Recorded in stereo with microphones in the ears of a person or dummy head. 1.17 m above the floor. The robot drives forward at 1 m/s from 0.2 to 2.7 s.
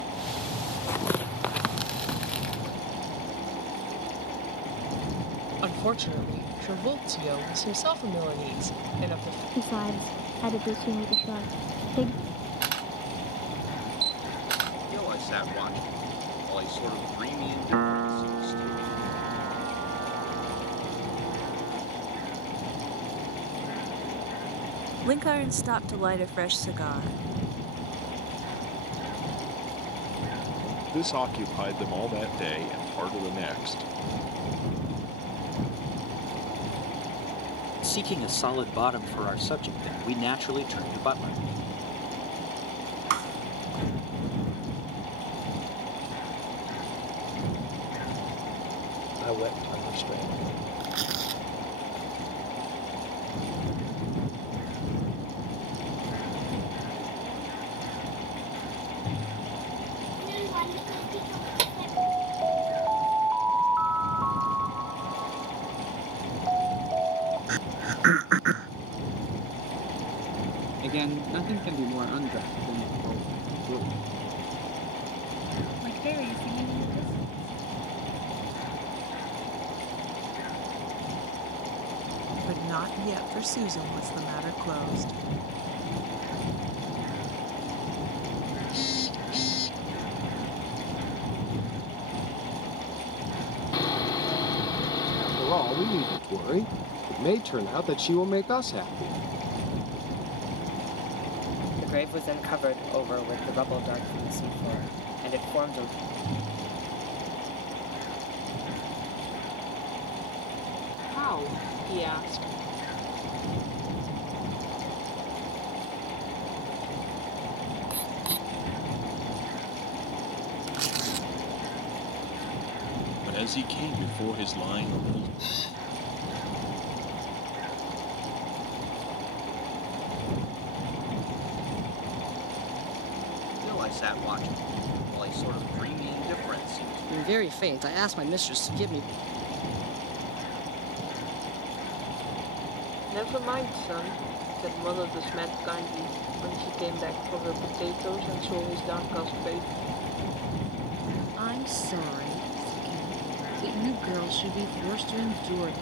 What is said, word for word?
Unfortunately, Travoltio was himself a Milanese, and of the... Besides, added Lucian with a shrug. Big... Yo, I sat watching, while he sort of dreamy indifference stealing. Lincoln stopped to light a fresh cigar. This occupied them all that day and part of the next. Seeking a solid bottom for our subject then, we naturally turned to Butler. I wept unrestrainedly. Again, nothing can be more undressed than the whole group. Like fairies singing in the distance. But not yet for Susan was the matter closed. After all, we needn't worry. It may turn out that she will make us happy. The grave was then covered over with the rubble dug from the seafloor, and it formed a... How? He asked. But as he came before his line of bullets, sat watching, while a sort of dreamy indifference seemed to... I'm very faint. I asked my mistress to give me... Never mind, son, said Mother De Smet kindly, when she came back for her potatoes and saw his downcast face. I'm sorry, said Karen, that you girls should be forced to endure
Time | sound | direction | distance
0.8 | tearing paper | 15° left (ahead or behind) | ?
5.6 | a woman speaking | 50° right (ahead or behind) | ?
9.6 | a woman speaking | 5° left (ahead or behind) | ?
11.1 | a camera shutter | 50° right (ahead or behind) | ?
14.9 | a man speaking | 60° left (ahead or behind) | ?
17.7 | a piano | 65° right (ahead or behind) | ?
25.1 | a woman speaking | 55° right (ahead or behind) | ?
30.9 | a man speaking | centre (ahead or behind) | ?
37.8 | a man speaking | 30° left (ahead or behind) | ?
43.1 | a door slam | 65° right (ahead or behind) | ?
49.2 | a man speaking | 45° left (ahead or behind) | ?
50.8 | tearing paper | 70° right (ahead or behind) | ?
60.1 | a child speaking | 30° right (ahead or behind) | ?
62.0 | an alarm | 5° right (ahead or behind) | ?
67.5 | throat clearing | 75° right (ahead or behind) | ?
70.8 | a man speaking | 35° right (ahead or behind) | ?
75.8 | a woman speaking | 50° left (ahead or behind) | ?
82.5 | a woman speaking | 80° right | ?
88.7 | a phone buzzing | 30° left (ahead or behind) | ?
93.7 | sawing | 20° left (ahead or behind) | ?
95.2 | a man speaking | 20° left (ahead or behind) | ?
101.8 | a man speaking | 45° left (ahead or behind) | ?
111.1 | a woman speaking | 30° left (ahead or behind) | ?
117.9 | writing | 10° right (ahead or behind) | ?
120.7 | tearing paper | 80° right | ?
123.3 | a man speaking | 35° left (ahead or behind) | ?
125.4 | a gasp | 30° left (ahead or behind) | ?
133.6 | a man speaking | 80° left | ?
137.1 | a man speaking | 60° right (ahead or behind) | ?
143.1 | a woman speaking | centre (ahead or behind) | ?
151.4 | a woman speaking | 45° right (ahead or behind) | ?